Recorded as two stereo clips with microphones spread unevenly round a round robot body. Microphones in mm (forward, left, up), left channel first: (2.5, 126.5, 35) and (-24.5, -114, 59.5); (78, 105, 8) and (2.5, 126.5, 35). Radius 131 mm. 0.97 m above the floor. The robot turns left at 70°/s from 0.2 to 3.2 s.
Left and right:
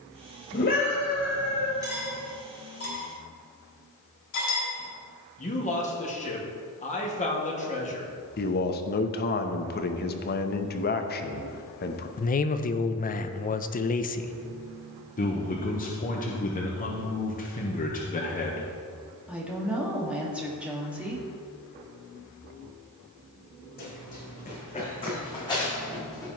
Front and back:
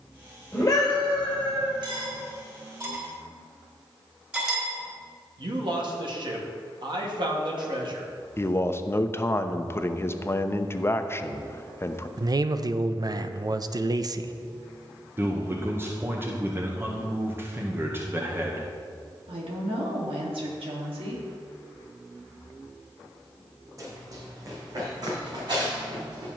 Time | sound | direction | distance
0.5 | a scream | 40° left | 3.5 m
1.8 | cutlery clinking | 175° right | 3.5 m
5.4 | a man speaking | 140° left | 1.8 m
8.4 | a man speaking | 35° left | 0.8 m
12.2 | a man speaking | 120° left | 0.6 m
15.2 | a man speaking | 90° left | 1.1 m
19.3 | a woman speaking | 175° left | 1.8 m
23.8 | running footsteps | 135° left | 3 m